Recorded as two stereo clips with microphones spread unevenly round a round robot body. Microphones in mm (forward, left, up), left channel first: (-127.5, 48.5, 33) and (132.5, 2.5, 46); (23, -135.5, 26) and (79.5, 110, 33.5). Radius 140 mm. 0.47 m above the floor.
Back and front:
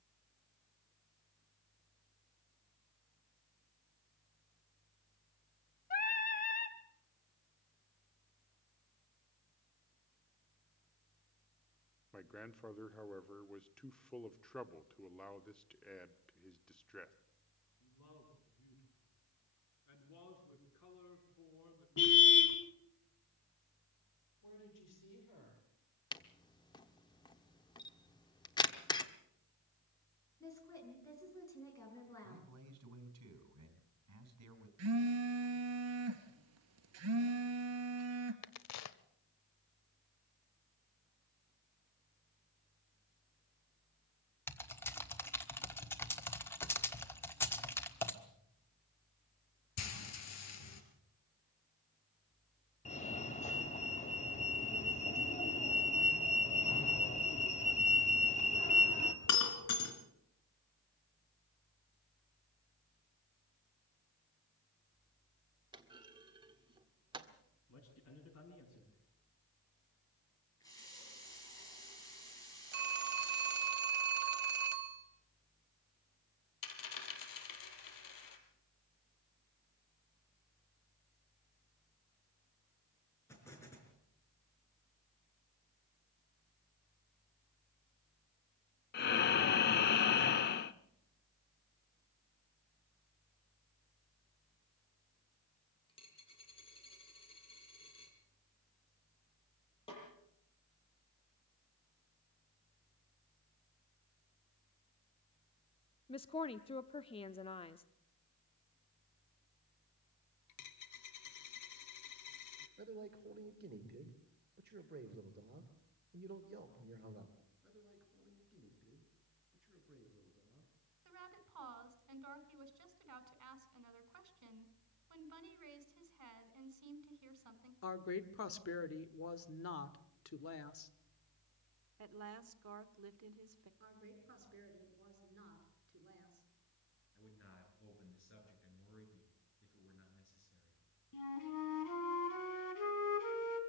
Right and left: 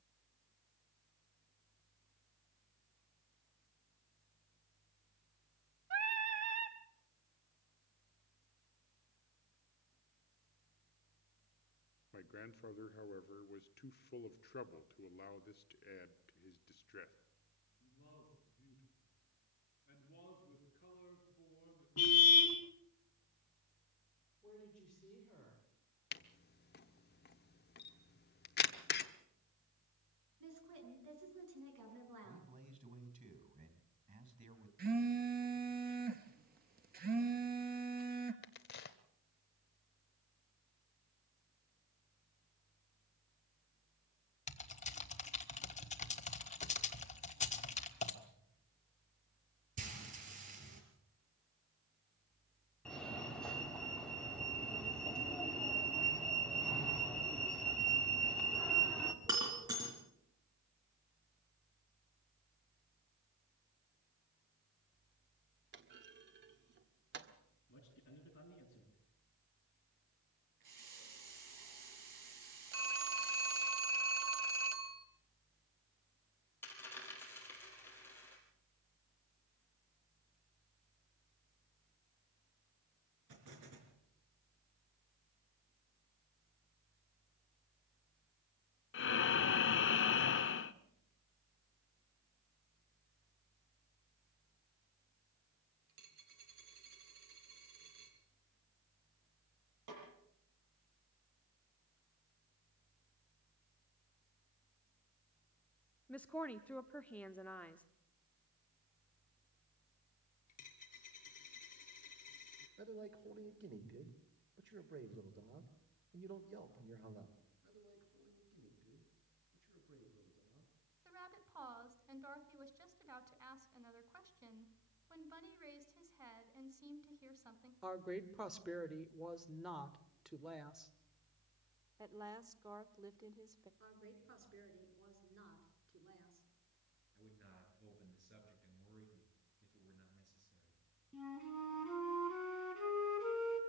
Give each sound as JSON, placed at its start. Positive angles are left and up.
{"t": 5.9, "sound": "singing", "azimuth_deg": 110, "distance_m": 1.4}
{"t": 12.1, "sound": "a man speaking", "azimuth_deg": -110, "distance_m": 1.0}
{"t": 17.8, "sound": "a man speaking", "azimuth_deg": -165, "distance_m": 6.5}
{"t": 22.0, "sound": "a car horn", "azimuth_deg": -140, "distance_m": 2.5}
{"t": 24.4, "sound": "a woman speaking", "azimuth_deg": 170, "distance_m": 10.0}
{"t": 26.1, "sound": "a camera shutter", "azimuth_deg": -125, "distance_m": 1.0}
{"t": 30.4, "sound": "a woman speaking", "azimuth_deg": 90, "distance_m": 8.5}
{"t": 32.2, "sound": "a man speaking", "azimuth_deg": 15, "distance_m": 3.5}
{"t": 34.8, "sound": "a phone buzzing", "azimuth_deg": 25, "distance_m": 1.9}
{"t": 38.4, "sound": "a crack", "azimuth_deg": -160, "distance_m": 0.8}
{"t": 44.5, "sound": "typing on a keyboard", "azimuth_deg": -120, "distance_m": 1.5}
{"t": 49.8, "sound": "frying", "azimuth_deg": 140, "distance_m": 3.0}
{"t": 52.9, "sound": "a fire alarm", "azimuth_deg": 175, "distance_m": 1.9}
{"t": 59.2, "sound": "breaking glass", "azimuth_deg": 155, "distance_m": 3.5}
{"t": 65.7, "sound": "a clunk", "azimuth_deg": 60, "distance_m": 1.8}
{"t": 67.7, "sound": "a man speaking", "azimuth_deg": -155, "distance_m": 5.5}
{"t": 70.6, "sound": "a running tap", "azimuth_deg": 95, "distance_m": 7.0}
{"t": 72.7, "sound": "a phone ringing", "azimuth_deg": 40, "distance_m": 2.0}
{"t": 76.6, "sound": "a dropped coin", "azimuth_deg": 175, "distance_m": 3.0}
{"t": 83.3, "sound": "an explosion", "azimuth_deg": 90, "distance_m": 4.5}
{"t": 88.9, "sound": "breathing", "azimuth_deg": -140, "distance_m": 0.7}
{"t": 95.9, "sound": "a dropped coin", "azimuth_deg": 100, "distance_m": 3.5}
{"t": 99.9, "sound": "a snare drum", "azimuth_deg": 100, "distance_m": 9.0}
{"t": 106.1, "sound": "a woman speaking", "azimuth_deg": -175, "distance_m": 0.7}
{"t": 110.5, "sound": "a dropped coin", "azimuth_deg": -165, "distance_m": 1.8}
{"t": 112.8, "sound": "a man speaking", "azimuth_deg": 40, "distance_m": 2.5}
{"t": 117.6, "sound": "a man speaking", "azimuth_deg": 80, "distance_m": 8.0}
{"t": 121.0, "sound": "a woman speaking", "azimuth_deg": 0, "distance_m": 2.5}
{"t": 127.8, "sound": "a woman speaking", "azimuth_deg": 165, "distance_m": 1.4}
{"t": 132.0, "sound": "a woman speaking", "azimuth_deg": 0, "distance_m": 1.3}
{"t": 133.8, "sound": "a woman speaking", "azimuth_deg": 40, "distance_m": 6.0}
{"t": 137.2, "sound": "a man speaking", "azimuth_deg": 130, "distance_m": 9.5}
{"t": 141.1, "sound": "a flute", "azimuth_deg": 165, "distance_m": 2.5}